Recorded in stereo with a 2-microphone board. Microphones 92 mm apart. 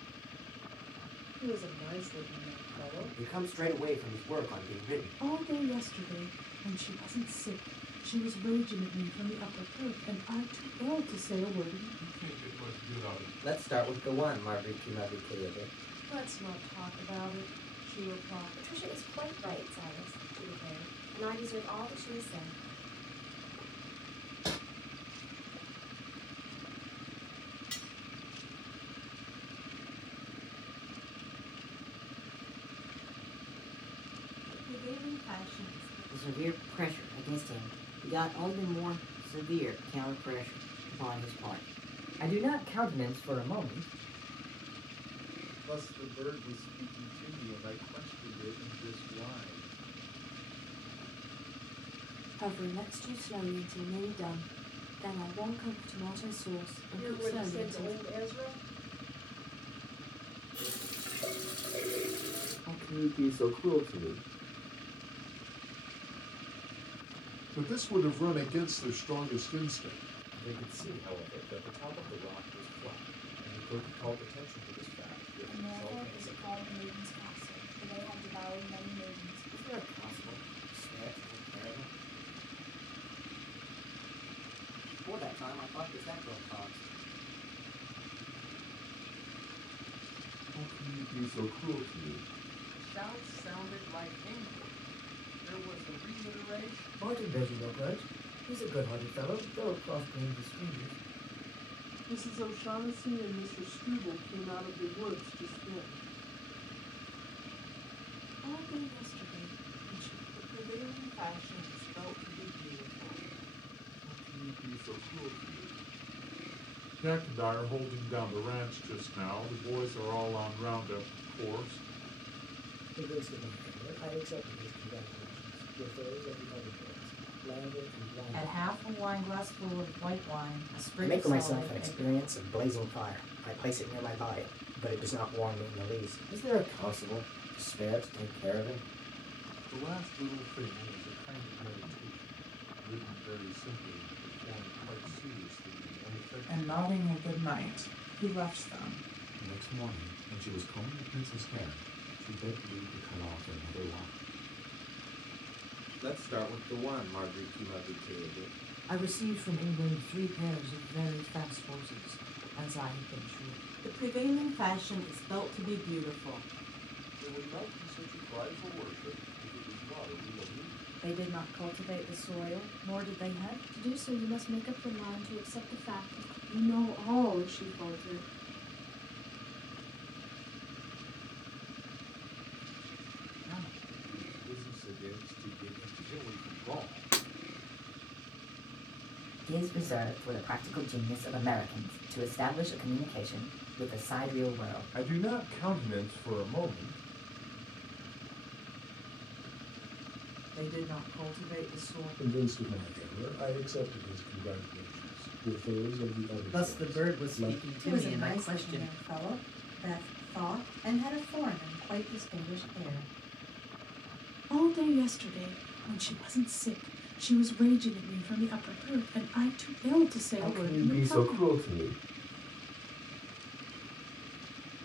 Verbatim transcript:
He was a nice-looking young fellow. He comes straight away from his work on being ridden. All day yesterday, when she wasn't sick, she was raging at me from the upper perch, and I too ill to say a word. You think it was good of it? Let's start with Gawain, Margariti Margarita. Let's not talk about it, she replied. Patricia is quite right, Cyrus, she declared, and I deserve all that she has said. The severe pressure against him got only more severe counter-pressure upon his part. I do not countenance for a moment. Thus the bird was speaking to me, and I questioned it in this wise. Hovering next to you slowly until nearly done. Then add one cup of tomato sauce and cook slowly until old Ezra? How can you be so cruel to me? But this would have run against their strongest instinct. They could see, however, that the top of the rock was flat, and the cook called attention to this fact. And therefore is it called Maiden's Castle, for they have devoured many maidens. Is there a castle snatched or terrible? Before that time, I thought this that girl caused. How can you be so cruel to me? Shouts sounded like anger. There was a reiteration. Martin bears you no grudge. He's a good-hearted fellow, though across grains of strangers. Missus O'Shaughnessy and Mister Struble came out of the woods just then. All day yesterday, and she the prevailing fashion is felt to be beautiful. How can you be so cruel to me? Jack and I are holding down the ranch just now. The boys are all on roundup, of course. The good Governor, I accepted his congratulations. With those of the other boys, Lambert and Blank. Add half a wine glass full of white wine, a sprig I make for myself an experience of blazing fire. I place it near my body, but it does not warm me in the least. Is there a constable to spare to take care of him? The last little thing is a kind of meditation, written very simply, performed quite seriously, and effectively. And nodding a good night, he left them. The next morning, when she was combing the prince's hair, she begged me to cut off another lock. Let's start with the one, Margariti Margarita. I received from England three pairs of very fast horses, as I had been sure. The prevailing fashion is felt to be beautiful. There would not be such a cry for worship if it was not a real need. They did not cultivate the soil, nor did they hunt. To do so, you must make up your mind to accept the fact that you know all, she faltered. It is reserved for the practical genius of Americans to establish a communication with the sidereal world. I do not countenance for a moment. They did not cultivate the soil. Convinced of my error, I accepted his congratulations with those of the other. Thus the bird was speaking to me, and I questioned. He was a nice fellow that thought and had a foreign and quite distinguished air. All day yesterday, when she wasn't sick, she was raging at me from the upper perch, and I too ill to say a word. How can you be so cruel to me?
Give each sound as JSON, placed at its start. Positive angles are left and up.
{"t": 1.4, "sound": "a woman speaking", "side_deg": -45, "distance_m": 1.4}
{"t": 3.2, "sound": "a man speaking", "side_deg": -35, "distance_m": 1.9}
{"t": 5.2, "sound": "a woman speaking", "side_deg": -25, "distance_m": 1.3}
{"t": 12.0, "sound": "a man speaking", "side_deg": -45, "distance_m": 1.6}
{"t": 13.4, "sound": "a man speaking", "side_deg": 20, "distance_m": 1.2}
{"t": 16.1, "sound": "a woman speaking", "side_deg": -35, "distance_m": 1.9}
{"t": 18.6, "sound": "a woman speaking", "side_deg": -35, "distance_m": 1.6}
{"t": 24.4, "sound": "crumpling", "side_deg": -40, "distance_m": 0.9}
{"t": 27.7, "sound": "cutlery clinking", "side_deg": 15, "distance_m": 0.8}
{"t": 34.5, "sound": "a woman speaking", "side_deg": 20, "distance_m": 1.4}
{"t": 36.1, "sound": "a man speaking", "side_deg": -20, "distance_m": 1.1}
{"t": 42.2, "sound": "a man speaking", "side_deg": -25, "distance_m": 1.1}
{"t": 45.7, "sound": "a man speaking", "side_deg": -40, "distance_m": 1.1}
{"t": 52.4, "sound": "a woman speaking", "side_deg": 20, "distance_m": 0.8}
{"t": 57.0, "sound": "a woman speaking", "side_deg": -15, "distance_m": 1.2}
{"t": 60.5, "sound": "a running tap", "side_deg": -65, "distance_m": 1.3}
{"t": 62.7, "sound": "a man speaking", "side_deg": 20, "distance_m": 0.8}
{"t": 67.5, "sound": "a man speaking", "side_deg": -30, "distance_m": 1.0}
{"t": 70.4, "sound": "a man speaking", "side_deg": -50, "distance_m": 1.4}
{"t": 75.5, "sound": "a woman speaking", "side_deg": -30, "distance_m": 1.6}
{"t": 79.5, "sound": "a man speaking", "side_deg": -15, "distance_m": 1.1}
{"t": 85.1, "sound": "a man speaking", "side_deg": 0, "distance_m": 1.4}
{"t": 90.5, "sound": "a man speaking", "side_deg": 30, "distance_m": 1.1}
{"t": 92.7, "sound": "a woman speaking", "side_deg": 5, "distance_m": 1.6}
{"t": 97.0, "sound": "a man speaking", "side_deg": -5, "distance_m": 1.4}
{"t": 102.1, "sound": "a woman speaking", "side_deg": 10, "distance_m": 1.2}
{"t": 108.4, "sound": "a woman speaking", "side_deg": 20, "distance_m": 0.7}
{"t": 110.3, "sound": "a woman speaking", "side_deg": -45, "distance_m": 1.6}
{"t": 114.1, "sound": "a man speaking", "side_deg": -30, "distance_m": 0.9}
{"t": 117.0, "sound": "a man speaking", "side_deg": -25, "distance_m": 1.0}
{"t": 123.0, "sound": "a man speaking", "side_deg": 0, "distance_m": 0.8}
{"t": 128.3, "sound": "a woman speaking", "side_deg": -35, "distance_m": 1.8}
{"t": 131.0, "sound": "a man speaking", "side_deg": 30, "distance_m": 0.9}
{"t": 136.3, "sound": "a man speaking", "side_deg": 20, "distance_m": 1.5}
{"t": 139.7, "sound": "a man speaking", "side_deg": -30, "distance_m": 1.3}
{"t": 146.5, "sound": "a woman speaking", "side_deg": 30, "distance_m": 1.0}
{"t": 149.4, "sound": "a man speaking", "side_deg": -30, "distance_m": 1.4}
{"t": 156.0, "sound": "a man speaking", "side_deg": -45, "distance_m": 1.3}
{"t": 158.9, "sound": "a woman speaking", "side_deg": -20, "distance_m": 0.8}
{"t": 163.8, "sound": "a woman speaking", "side_deg": -40, "distance_m": 1.3}
{"t": 167.2, "sound": "a man speaking", "side_deg": -40, "distance_m": 1.7}
{"t": 171.0, "sound": "a woman speaking", "side_deg": -15, "distance_m": 1.1}
{"t": 173.7, "sound": "a woman speaking", "side_deg": 5, "distance_m": 1.1}
{"t": 176.5, "sound": "a woman speaking", "side_deg": 5, "distance_m": 1.2}
{"t": 183.5, "sound": "a man speaking", "side_deg": -20, "distance_m": 0.8}
{"t": 187.1, "sound": "breaking glass", "side_deg": 30, "distance_m": 0.6}
{"t": 189.5, "sound": "a man speaking", "side_deg": -40, "distance_m": 1.8}
{"t": 194.9, "sound": "a man speaking", "side_deg": 35, "distance_m": 1.1}
{"t": 200.6, "sound": "a woman speaking", "side_deg": -45, "distance_m": 1.2}
{"t": 202.2, "sound": "a man speaking", "side_deg": -40, "distance_m": 1.1}
{"t": 206.5, "sound": "a man speaking", "side_deg": -25, "distance_m": 0.9}
{"t": 207.8, "sound": "a woman speaking", "side_deg": -30, "distance_m": 1.7}
{"t": 214.5, "sound": "a woman speaking", "side_deg": 0, "distance_m": 1.0}
{"t": 220.4, "sound": "a man speaking", "side_deg": -30, "distance_m": 1.9}